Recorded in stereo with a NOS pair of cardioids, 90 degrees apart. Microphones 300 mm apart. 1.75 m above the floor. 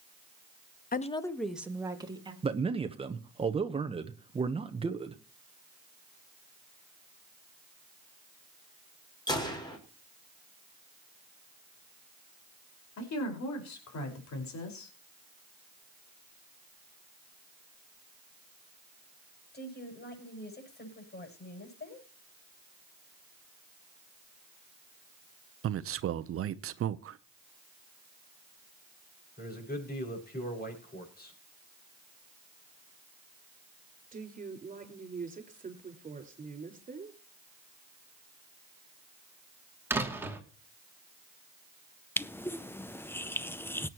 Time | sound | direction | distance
0.9 | a woman speaking | 30° left | 1.0 m
2.4 | a man speaking | 20° right | 1.0 m
9.3 | a gunshot | 15° left | 4.5 m
13.0 | a woman speaking | 65° left | 5 m
19.5 | a woman speaking | 35° left | 8.5 m
25.6 | a man speaking | 50° right | 0.8 m
29.4 | a man speaking | 30° left | 6.5 m
34.1 | a woman speaking | 25° right | 5 m
39.9 | a door slam | 5° right | 2.5 m
42.2 | crushing | 10° left | 0.5 m